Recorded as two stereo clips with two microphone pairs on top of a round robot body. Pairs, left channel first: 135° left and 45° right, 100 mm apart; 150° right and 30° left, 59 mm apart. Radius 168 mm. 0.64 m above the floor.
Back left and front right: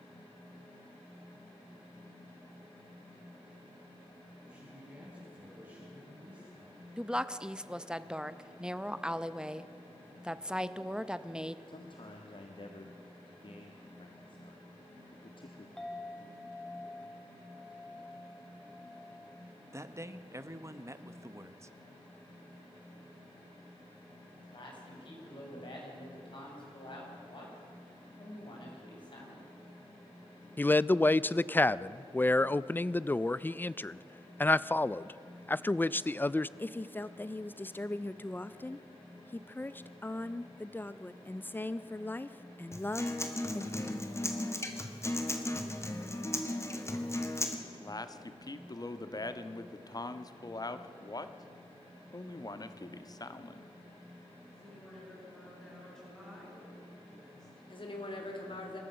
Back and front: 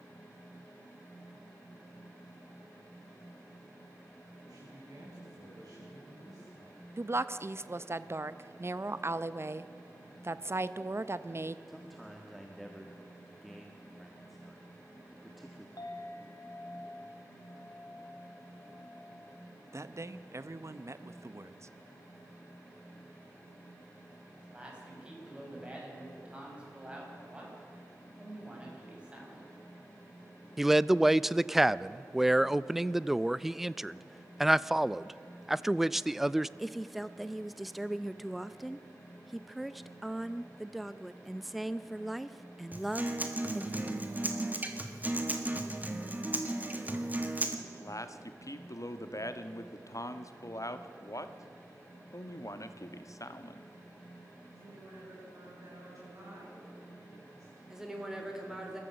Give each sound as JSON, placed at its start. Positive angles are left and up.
{"t": 4.4, "sound": "a man speaking", "azimuth_deg": 30, "distance_m": 6.0}
{"t": 7.0, "sound": "a woman speaking", "azimuth_deg": 45, "distance_m": 0.9}
{"t": 11.7, "sound": "a man speaking", "azimuth_deg": 120, "distance_m": 1.6}
{"t": 15.8, "sound": "a clink", "azimuth_deg": -140, "distance_m": 2.5}
{"t": 19.7, "sound": "a man speaking", "azimuth_deg": 20, "distance_m": 1.0}
{"t": 24.4, "sound": "a man speaking", "azimuth_deg": 100, "distance_m": 6.0}
{"t": 30.6, "sound": "a man speaking", "azimuth_deg": 105, "distance_m": 0.5}
{"t": 36.6, "sound": "a woman speaking", "azimuth_deg": 110, "distance_m": 0.8}
{"t": 42.7, "sound": "a guitar", "azimuth_deg": 85, "distance_m": 2.0}
{"t": 47.7, "sound": "a man speaking", "azimuth_deg": 180, "distance_m": 1.3}
{"t": 54.5, "sound": "a woman speaking", "azimuth_deg": 50, "distance_m": 9.5}
{"t": 57.7, "sound": "a woman speaking", "azimuth_deg": 110, "distance_m": 3.5}